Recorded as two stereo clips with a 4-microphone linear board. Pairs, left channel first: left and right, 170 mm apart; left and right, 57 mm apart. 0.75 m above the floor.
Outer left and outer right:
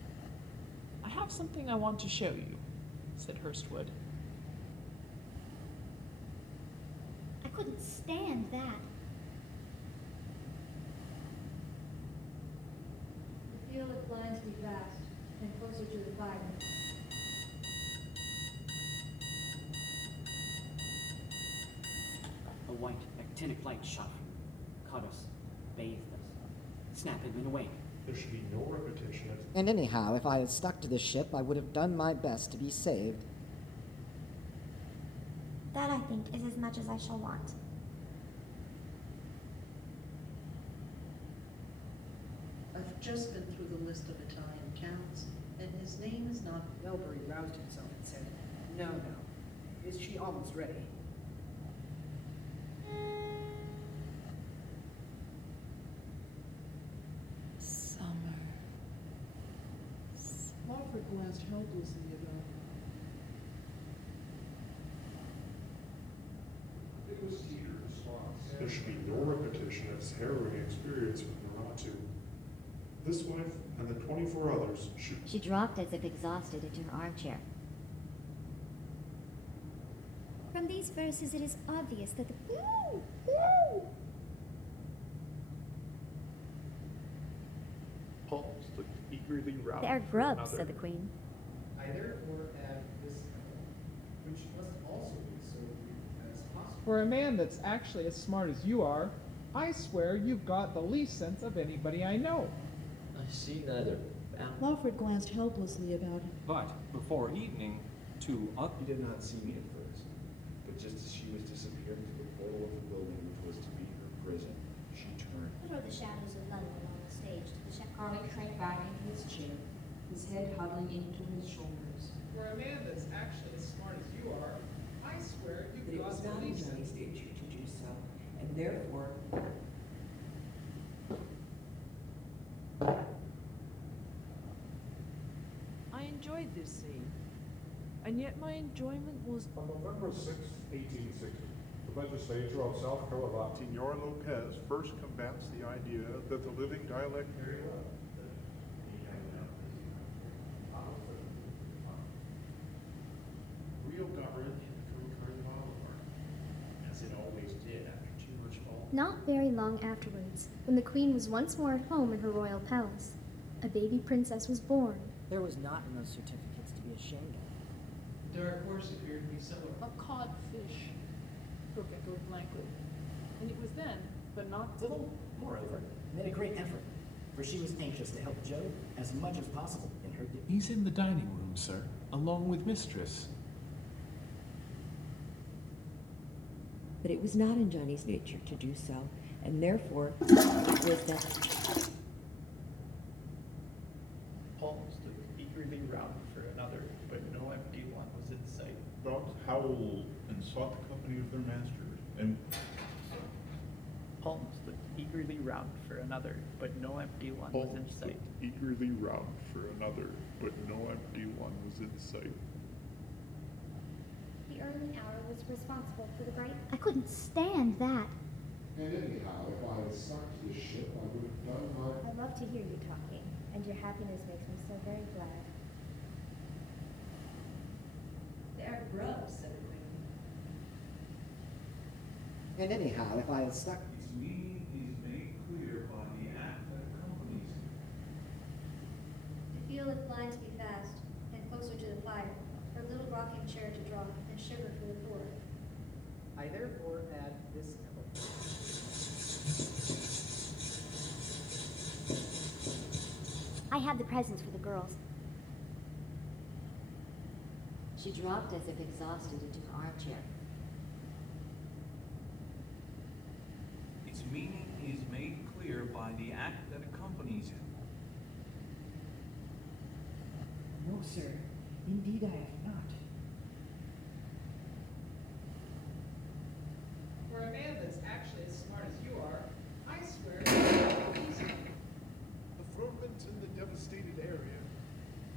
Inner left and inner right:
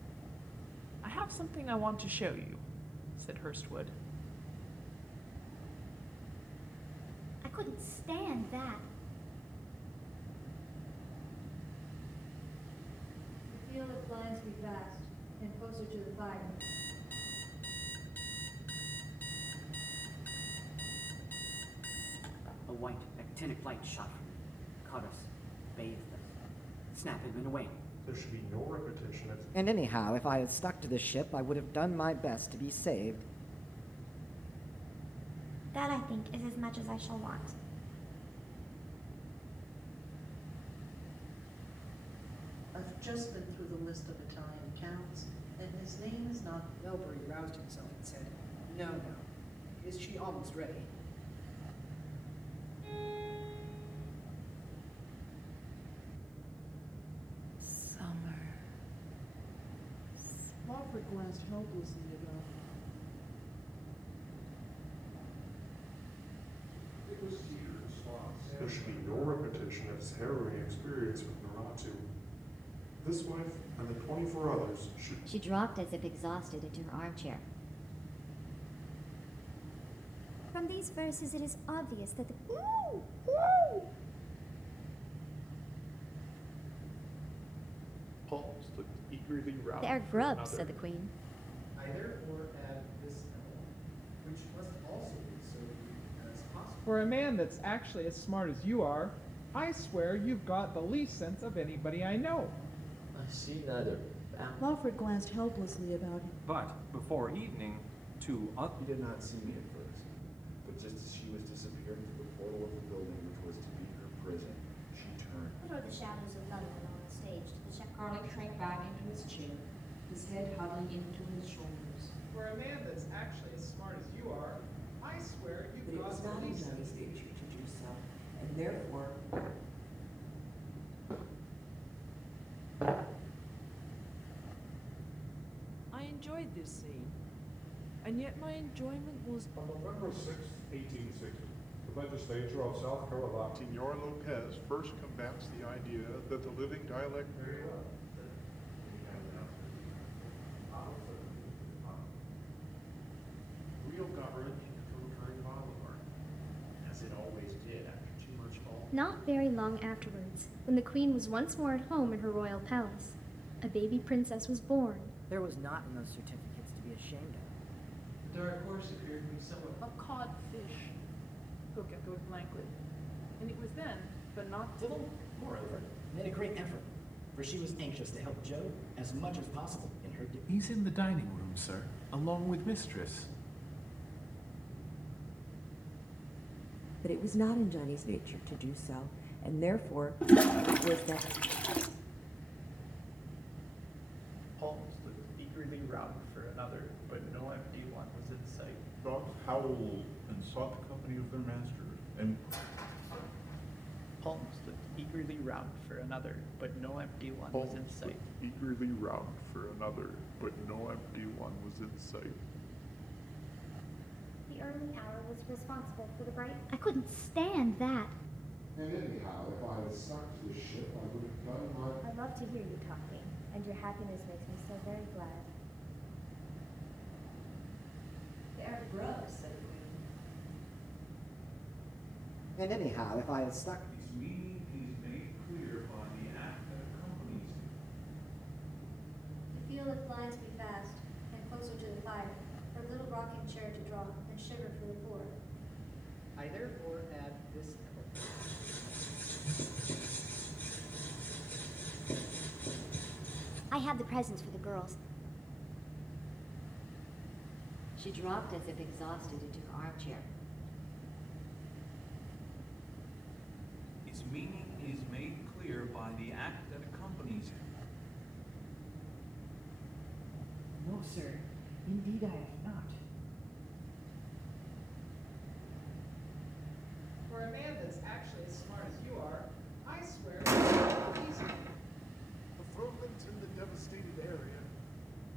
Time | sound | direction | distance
1.0 | a woman speaking | 30° right (ahead or behind) | 0.8 m
7.4 | a woman speaking | 40° right (ahead or behind) | 1.5 m
13.5 | a woman speaking | 45° right (ahead or behind) | 6 m
16.6 | an alarm clock | 35° left (ahead or behind) | 1.7 m
22.7 | a man speaking | 40° left (ahead or behind) | 1.7 m
28.1 | a man speaking | 65° right (ahead or behind) | 4.5 m
29.5 | a man speaking | 30° left (ahead or behind) | 0.6 m
35.7 | a woman speaking | 25° right (ahead or behind) | 1.8 m
42.7 | a woman speaking | 60° right (ahead or behind) | 5 m
46.8 | a man speaking | 10° left (ahead or behind) | 4 m
52.8 | a violin | 25° right (ahead or behind) | 5 m
57.6 | whispering | 30° right (ahead or behind) | 0.5 m
60.7 | a woman speaking | 65° left (ahead or behind) | 2 m
67.0 | a man speaking | 70° right (ahead or behind) | 9.5 m
68.6 | a man speaking | 60° right (ahead or behind) | 6.5 m
75.3 | a woman speaking | 5° left (ahead or behind) | 0.7 m
80.5 | a woman speaking | 50° left (ahead or behind) | 0.9 m
82.5 | a bird | 50° right (ahead or behind) | 0.6 m
88.3 | a man speaking | 5° left (ahead or behind) | 1.8 m
89.8 | a woman speaking | 10° right (ahead or behind) | 0.5 m
91.8 | a man speaking | 65° right (ahead or behind) | 9 m
96.9 | a woman speaking | 25° left (ahead or behind) | 0.6 m
103.1 | a man speaking | 75° right (ahead or behind) | 2.5 m
104.6 | a woman speaking | 45° left (ahead or behind) | 1.3 m
106.4 | a man speaking | 35° right (ahead or behind) | 1.3 m
108.8 | a man speaking | 65° right (ahead or behind) | 3 m
115.6 | a woman speaking | 45° right (ahead or behind) | 4 m
117.9 | a woman speaking | 10° right (ahead or behind) | 6.5 m
122.3 | a woman speaking | 75° right (ahead or behind) | 6 m
125.9 | a woman speaking | 60° right (ahead or behind) | 5.5 m
129.3 | footsteps | 50° right (ahead or behind) | 7.5 m
135.9 | a woman speaking | 5° right (ahead or behind) | 0.7 m
139.6 | a man speaking | 15° right (ahead or behind) | 3.5 m
143.6 | a man speaking | 15° left (ahead or behind) | 1.7 m
147.4 | a man speaking | 75° right (ahead or behind) | 7.5 m
153.8 | a man speaking | 75° right (ahead or behind) | 7 m
158.9 | a woman speaking | 20° right (ahead or behind) | 1.0 m
165.3 | a man speaking | 30° right (ahead or behind) | 0.6 m
168.2 | a woman speaking | 45° right (ahead or behind) | 9.5 m
169.8 | a woman speaking | 30° left (ahead or behind) | 1.4 m
174.8 | a man speaking | 20° right (ahead or behind) | 5 m
180.5 | a man speaking | 35° left (ahead or behind) | 1.3 m
187.0 | a woman speaking | 45° left (ahead or behind) | 0.6 m
190.2 | a toilet flushing | 20° left (ahead or behind) | 0.7 m
194.6 | a man speaking | 70° right (ahead or behind) | 3 m
199.0 | a man speaking | 50° right (ahead or behind) | 3 m
202.4 | a squeak | 80° left | 3 m
204.2 | a man speaking | 10° left (ahead or behind) | 1.0 m
207.5 | a man speaking | 60° left (ahead or behind) | 1.0 m
214.5 | a woman speaking | 50° left (ahead or behind) | 2.5 m
216.7 | a woman speaking | 20° left (ahead or behind) | 0.5 m
218.8 | a man speaking | 80° right | 5 m
222.0 | a woman speaking | 50° right (ahead or behind) | 1.8 m
228.6 | a woman speaking | 85° right | 9.5 m
232.6 | a man speaking | 60° left (ahead or behind) | 1.2 m
233.9 | a man speaking | 45° right (ahead or behind) | 9 m
239.5 | a woman speaking | 50° right (ahead or behind) | 6 m
246.4 | a man speaking | 15° right (ahead or behind) | 3 m
248.2 | scissors | 30° left (ahead or behind) | 3 m
253.7 | a woman speaking | 10° right (ahead or behind) | 0.9 m
258.0 | a woman speaking | 25° left (ahead or behind) | 2.0 m
264.1 | a man speaking | 5° left (ahead or behind) | 4 m
270.8 | a man speaking | 55° right (ahead or behind) | 1.7 m
277.3 | a woman speaking | 85° right | 8 m
280.4 | a door slam | 60° right (ahead or behind) | 1.0 m
282.6 | a man speaking | 70° left (ahead or behind) | 2 m